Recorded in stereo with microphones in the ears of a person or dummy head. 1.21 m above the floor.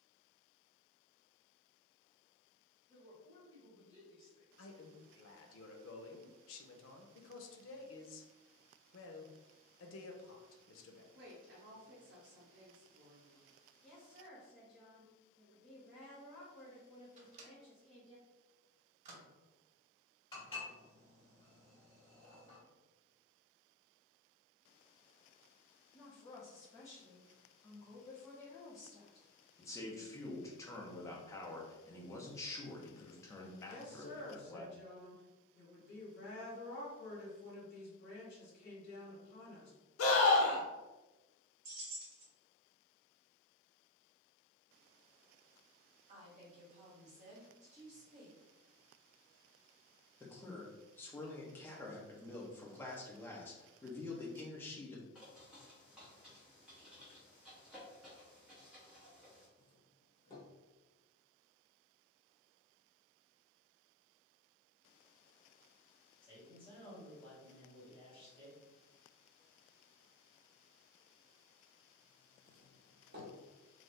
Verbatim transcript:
There were four people who did these things. I am glad you're a goalie, she went on, because today is, well, a day apart, Mister Bell. Wait, and I'll fix up some eggs for you. Yes, sir, said John. It would be rather awkward if one of these branches came in. Not for us especially, Uncle, but for the aerostat. It saved fuel to turn without power, and he wasn't sure he could have turned after yes, sir, it said John. It would be rather awkward if one of these branches came down upon us. I beg your pardon, sir. Did you sleep? The clerk, swirling a cataract of milk from glass to glass, revealed the inner sheet of... Safe and sound, replied the man with the ash stick.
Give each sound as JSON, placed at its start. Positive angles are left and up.
{"t": 2.9, "sound": "a woman speaking", "side_deg": 25, "distance_m": 1.7}
{"t": 4.6, "sound": "a man speaking", "side_deg": 70, "distance_m": 0.6}
{"t": 11.2, "sound": "a woman speaking", "side_deg": -55, "distance_m": 0.7}
{"t": 13.8, "sound": "a woman speaking", "side_deg": 0, "distance_m": 0.8}
{"t": 17.2, "sound": "a microwave", "side_deg": -40, "distance_m": 0.7}
{"t": 20.3, "sound": "dishes clattering", "side_deg": 25, "distance_m": 1.7}
{"t": 25.9, "sound": "a woman speaking", "side_deg": 15, "distance_m": 0.7}
{"t": 29.6, "sound": "a man speaking", "side_deg": 15, "distance_m": 0.6}
{"t": 33.7, "sound": "a woman speaking", "side_deg": 50, "distance_m": 1.5}
{"t": 40.0, "sound": "a scream", "side_deg": 80, "distance_m": 0.8}
{"t": 41.6, "sound": "keys jangling", "side_deg": -50, "distance_m": 0.6}
{"t": 46.1, "sound": "a woman speaking", "side_deg": -40, "distance_m": 1.3}
{"t": 50.2, "sound": "a man speaking", "side_deg": 10, "distance_m": 0.5}
{"t": 55.1, "sound": "a bird", "side_deg": -5, "distance_m": 1.0}
{"t": 59.6, "sound": "a doorbell", "side_deg": 20, "distance_m": 0.9}
{"t": 66.2, "sound": "a man speaking", "side_deg": 25, "distance_m": 1.7}
{"t": 72.4, "sound": "a doorbell", "side_deg": -45, "distance_m": 0.9}